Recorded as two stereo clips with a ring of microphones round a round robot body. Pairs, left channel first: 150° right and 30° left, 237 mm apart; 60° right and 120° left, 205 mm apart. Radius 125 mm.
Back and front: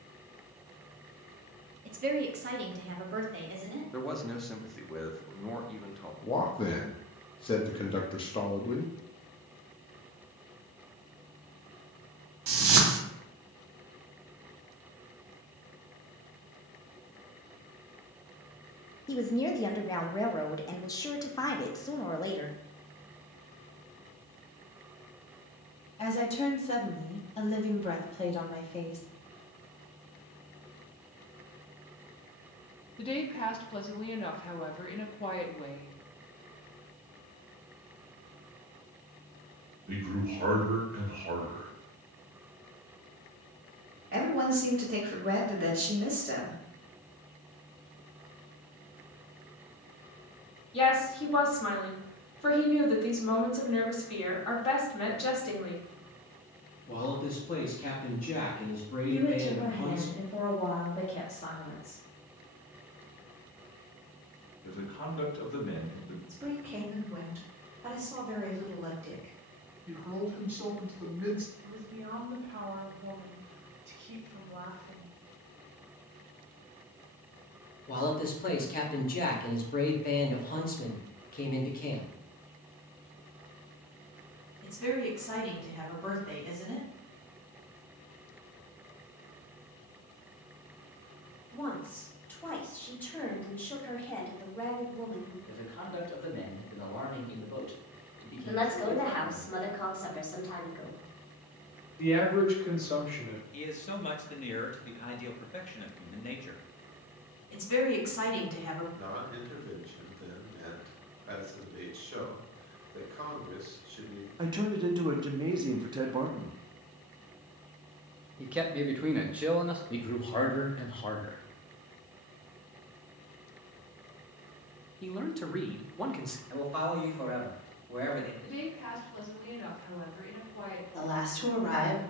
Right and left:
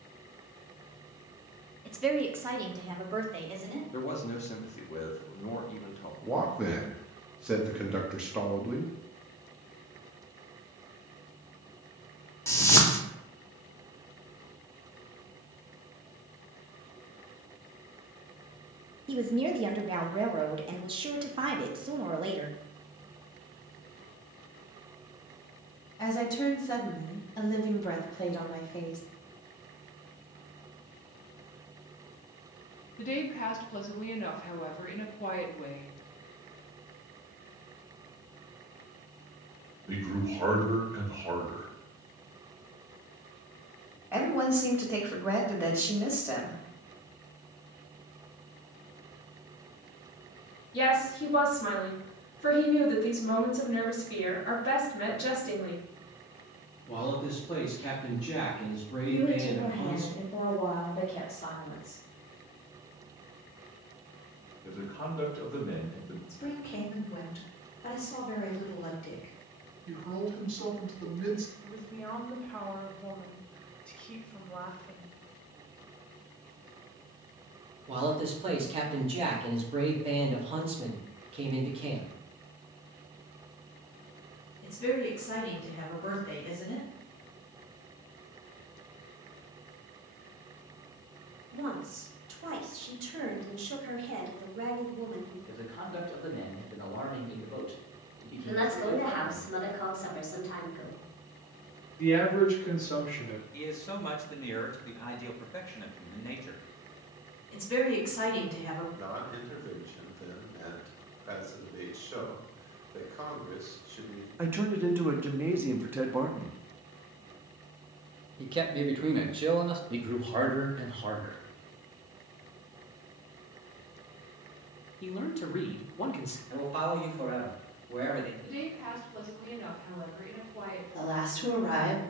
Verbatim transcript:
It's very exciting to have a birthday, isn't it? There was no sympathy with, nor even talk. "Walk, then," said the conductor stolidly. He was near the Underground Railroad and was sure to find it sooner or later. As I turned suddenly, a living breath played on my face. The day passed pleasantly enough, however, in a quiet way. They grew harder and harder. Everyone seemed to take for granted that she missed him. Yes, he was smiling, for he knew that these moments of nervous fear are best met jestingly. While at this place, Captain Jack and his brave Ewan band took her hand, and for a while they kept silence. The conduct of the men had been... Spring came and went, but I saw very little of Dick. He hurled himself into the midst. It was beyond the power of woman to keep from laughing. While at this place, Captain Jack and his brave band of huntsmen came into camp. It's very exciting to have a birthday, isn't it? Once, twice, she turned and shook her head at the ragged woman who... If the conduct of the men had been alarming in the boat... Then let's go in the house. Mother called supper some time ago. The average consumption of... He is so much the nearer to the ideal perfection of human nature. It's very exciting to have a... Non-intervention then meant, as the debates show, that Congress should be... I turned it into a gymnasium for Ted Barton. He kept me between a chill and a... We grew harder and harder. He learned to read. One can... I will follow you forever, wherever they... The day passed pleasantly enough, however, in a quiet... The last to arrive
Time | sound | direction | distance
1.9 | a woman speaking | 20° left | 0.6 m
3.9 | a man speaking | 60° right | 0.6 m
6.2 | a man speaking | 160° right | 0.5 m
12.5 | a whoosh | 15° left | 0.6 m
19.1 | a woman speaking | 150° left | 0.6 m
26.0 | a woman speaking | 110° right | 1.0 m
33.0 | a woman speaking | 90° right | 0.7 m
39.9 | a man speaking | 55° left | 1.3 m
44.1 | a woman speaking | 45° left | 1.4 m
50.7 | a woman speaking | 90° right | 1.9 m
56.9 | a man speaking | 120° right | 0.9 m
59.1 | a woman speaking | 100° right | 0.9 m
64.6 | a man speaking | 130° right | 1.5 m
66.3 | a woman speaking | 45° right | 1.0 m
69.9 | a woman speaking | 110° left | 1.5 m
71.6 | a woman speaking | 25° left | 1.0 m
77.9 | a man speaking | 175° left | 0.9 m
84.6 | a woman speaking | 80° right | 1.6 m
91.5 | a woman speaking | 130° left | 1.2 m
95.5 | a man speaking | 125° right | 1.6 m
98.4 | a woman speaking | 80° right | 1.3 m
102.0 | a man speaking | 105° right | 1.6 m
103.5 | a man speaking | 120° right | 0.7 m
107.5 | a woman speaking | 125° right | 1.9 m
109.0 | a man speaking | 50° left | 1.4 m
114.4 | a man speaking | 60° left | 0.6 m
118.4 | a man speaking | 105° left | 0.6 m
119.9 | a man speaking | 160° left | 0.7 m
125.0 | a man speaking | 65° right | 0.6 m
126.5 | a man speaking | 110° left | 1.5 m
128.4 | a woman speaking | 125° right | 1.4 m
130.9 | a woman speaking | 85° right | 1.7 m